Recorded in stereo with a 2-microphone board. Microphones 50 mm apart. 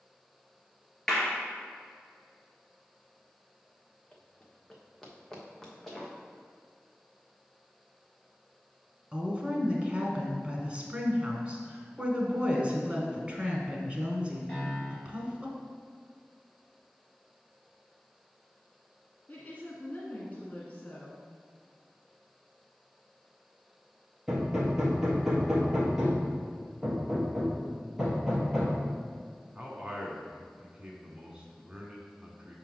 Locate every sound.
1.1 s a clap: 10° left (ahead or behind), 2 m
4.1 s running footsteps: 25° left (ahead or behind), 1.3 m; by 6.2 s centre (ahead or behind), 2 m
9.1 s a woman speaking: 15° right (ahead or behind), 1.2 m
14.5 s a piano: 25° left (ahead or behind), 2.5 m
19.3 s a woman speaking: 35° left (ahead or behind), 1.4 m
24.3 s hammering: 10° right (ahead or behind), 1.7 m
29.6 s a man speaking: 15° right (ahead or behind), 1.4 m